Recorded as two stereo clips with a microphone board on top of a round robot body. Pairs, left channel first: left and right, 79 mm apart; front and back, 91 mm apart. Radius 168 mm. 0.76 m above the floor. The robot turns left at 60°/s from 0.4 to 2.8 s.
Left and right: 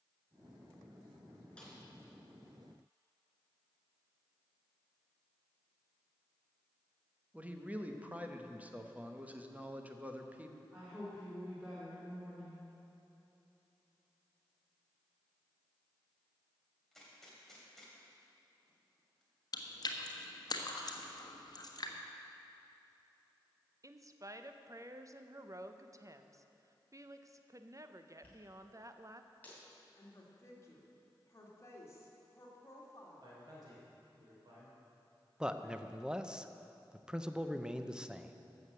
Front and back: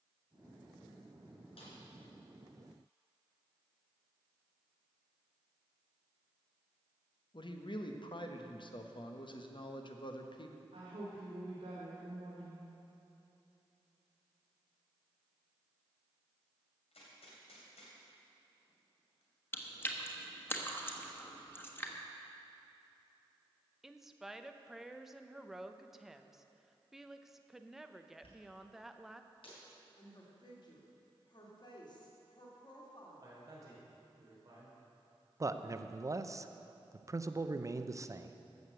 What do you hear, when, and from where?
1.6 s a snare drum: 15° left, 3.5 m; by 1.8 s 5° left, 3.5 m
7.3 s a man speaking: 20° right, 1.2 m
10.7 s a woman speaking: 165° right, 3 m
16.9 s a gunshot: 5° left, 2.5 m
19.5 s chewing: 65° left, 1.4 m
23.8 s a woman speaking: 95° right, 0.8 m
28.2 s a dropped coin: 20° left, 3 m
30.0 s a woman speaking: 35° left, 2.5 m
33.2 s a man speaking: 125° right, 4 m
35.4 s a man speaking: 160° right, 0.8 m